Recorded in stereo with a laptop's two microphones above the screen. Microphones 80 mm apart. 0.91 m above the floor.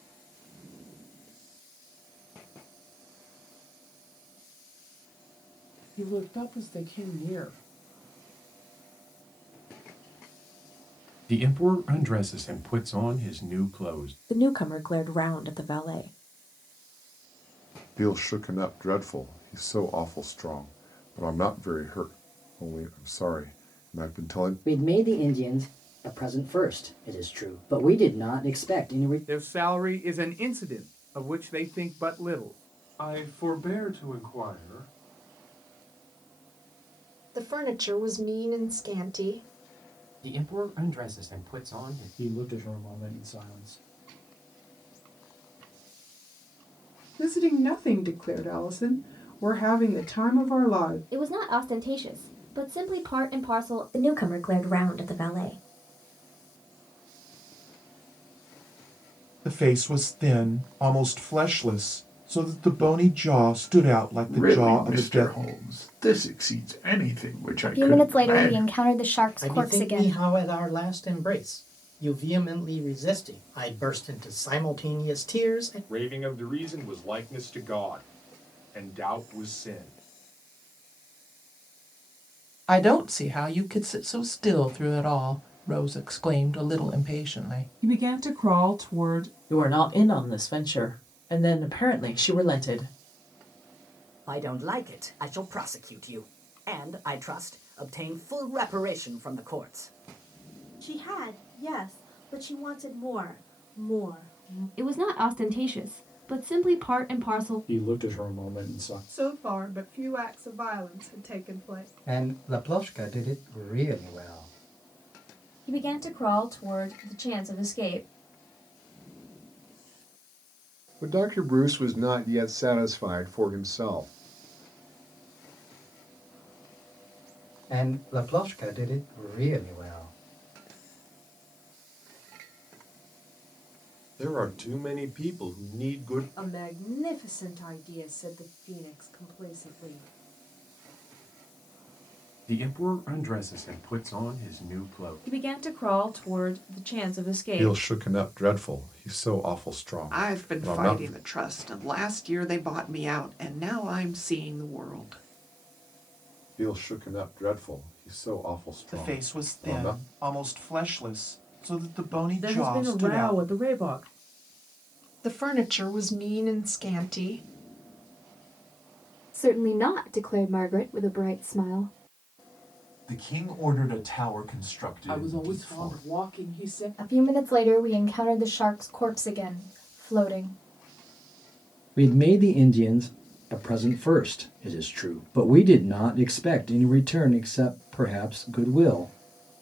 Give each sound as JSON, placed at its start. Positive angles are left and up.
{"t": 6.0, "sound": "a woman speaking", "side_deg": 60, "distance_m": 1.2}
{"t": 11.3, "sound": "a man speaking", "side_deg": 0, "distance_m": 0.8}
{"t": 14.3, "sound": "a woman speaking", "side_deg": 65, "distance_m": 0.5}
{"t": 18.0, "sound": "a man speaking", "side_deg": 40, "distance_m": 0.7}
{"t": 24.6, "sound": "a man speaking", "side_deg": 55, "distance_m": 1.9}
{"t": 29.3, "sound": "a man speaking", "side_deg": -25, "distance_m": 0.6}
{"t": 33.0, "sound": "a man speaking", "side_deg": 70, "distance_m": 1.8}
{"t": 37.4, "sound": "a woman speaking", "side_deg": -55, "distance_m": 0.9}
{"t": 40.2, "sound": "a man speaking", "side_deg": -60, "distance_m": 0.9}
{"t": 42.2, "sound": "a man speaking", "side_deg": 50, "distance_m": 1.0}
{"t": 47.2, "sound": "a woman speaking", "side_deg": 70, "distance_m": 1.9}
{"t": 51.1, "sound": "a woman speaking", "side_deg": -60, "distance_m": 0.7}
{"t": 53.9, "sound": "a woman speaking", "side_deg": 35, "distance_m": 0.9}
{"t": 59.5, "sound": "a man speaking", "side_deg": -5, "distance_m": 0.7}
{"t": 64.3, "sound": "a man speaking", "side_deg": 40, "distance_m": 1.4}
{"t": 67.6, "sound": "a woman speaking", "side_deg": 20, "distance_m": 0.6}
{"t": 69.4, "sound": "a man speaking", "side_deg": 45, "distance_m": 1.0}
{"t": 75.9, "sound": "a man speaking", "side_deg": 15, "distance_m": 2.0}
{"t": 82.7, "sound": "a woman speaking", "side_deg": 5, "distance_m": 0.7}
{"t": 87.8, "sound": "a woman speaking", "side_deg": -55, "distance_m": 1.2}
{"t": 89.5, "sound": "a woman speaking", "side_deg": 60, "distance_m": 1.1}
{"t": 94.3, "sound": "a man speaking", "side_deg": -40, "distance_m": 0.6}
{"t": 100.8, "sound": "a woman speaking", "side_deg": 55, "distance_m": 1.3}
{"t": 104.8, "sound": "a woman speaking", "side_deg": -15, "distance_m": 0.8}
{"t": 107.7, "sound": "a man speaking", "side_deg": 65, "distance_m": 1.5}
{"t": 109.1, "sound": "a woman speaking", "side_deg": -25, "distance_m": 0.8}
{"t": 112.1, "sound": "a man speaking", "side_deg": 25, "distance_m": 0.9}
{"t": 115.7, "sound": "a woman speaking", "side_deg": 45, "distance_m": 2.0}
{"t": 121.0, "sound": "a man speaking", "side_deg": -45, "distance_m": 0.7}
{"t": 127.7, "sound": "a man speaking", "side_deg": 75, "distance_m": 2.0}
{"t": 134.2, "sound": "a man speaking", "side_deg": -5, "distance_m": 1.2}
{"t": 136.4, "sound": "a woman speaking", "side_deg": 60, "distance_m": 1.2}
{"t": 142.5, "sound": "a man speaking", "side_deg": 35, "distance_m": 1.0}
{"t": 145.3, "sound": "a woman speaking", "side_deg": 15, "distance_m": 0.8}
{"t": 147.6, "sound": "a man speaking", "side_deg": -5, "distance_m": 0.6}
{"t": 150.1, "sound": "a woman speaking", "side_deg": -5, "distance_m": 1.0}
{"t": 156.6, "sound": "a man speaking", "side_deg": 60, "distance_m": 1.9}
{"t": 158.9, "sound": "a man speaking", "side_deg": -15, "distance_m": 1.2}
{"t": 162.4, "sound": "a woman speaking", "side_deg": -25, "distance_m": 0.5}
{"t": 165.2, "sound": "a woman speaking", "side_deg": 0, "distance_m": 1.5}
{"t": 169.3, "sound": "a woman speaking", "side_deg": 30, "distance_m": 1.7}
{"t": 173.1, "sound": "a man speaking", "side_deg": 70, "distance_m": 2.5}
{"t": 175.1, "sound": "a woman speaking", "side_deg": 80, "distance_m": 1.5}
{"t": 177.0, "sound": "a woman speaking", "side_deg": 45, "distance_m": 1.2}
{"t": 182.0, "sound": "a man speaking", "side_deg": 15, "distance_m": 1.0}